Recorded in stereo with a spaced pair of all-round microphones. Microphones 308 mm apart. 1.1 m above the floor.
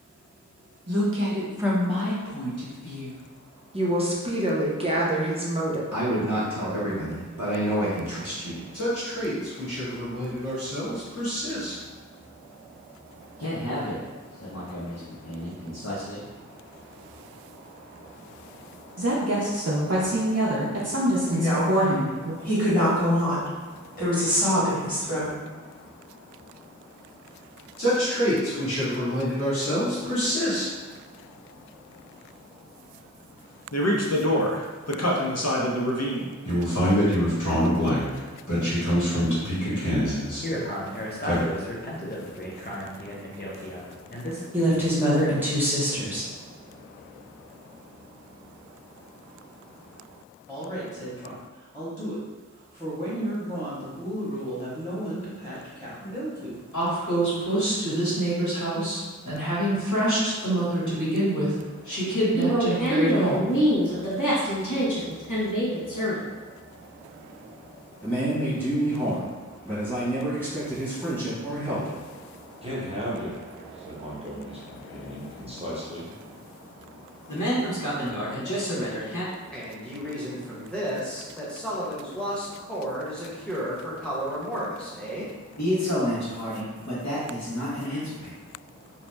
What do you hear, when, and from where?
0.9 s a woman speaking: 55° right (ahead or behind), 0.9 m; by 3.2 s 65° left (ahead or behind), 1.4 m
3.7 s a woman speaking: 20° right (ahead or behind), 0.6 m
5.9 s a man speaking: 90° right, 0.7 m
8.7 s a man speaking: 50° left (ahead or behind), 1.5 m
13.4 s a man speaking: 55° left (ahead or behind), 0.7 m
19.0 s a woman speaking: 55° right (ahead or behind), 0.5 m
21.3 s a woman speaking: 30° left (ahead or behind), 1.7 m
27.8 s a man speaking: 45° left (ahead or behind), 1.6 m
33.7 s a man speaking: 55° left (ahead or behind), 0.6 m
36.5 s a man speaking: 70° left (ahead or behind), 1.3 m
40.4 s a man speaking: 30° left (ahead or behind), 0.6 m
44.5 s a woman speaking: 5° right (ahead or behind), 0.9 m
50.5 s a woman speaking: 10° left (ahead or behind), 0.9 m
56.7 s a woman speaking: 65° left (ahead or behind), 1.6 m
62.4 s a woman speaking: 80° left, 1.1 m
68.0 s a man speaking: 5° left (ahead or behind), 1.2 m
72.6 s a man speaking: 20° right (ahead or behind), 0.8 m
77.3 s a man speaking: 75° left (ahead or behind), 0.9 m
79.5 s a man speaking: 5° left (ahead or behind), 0.9 m
85.6 s a man speaking: 60° left (ahead or behind), 1.0 m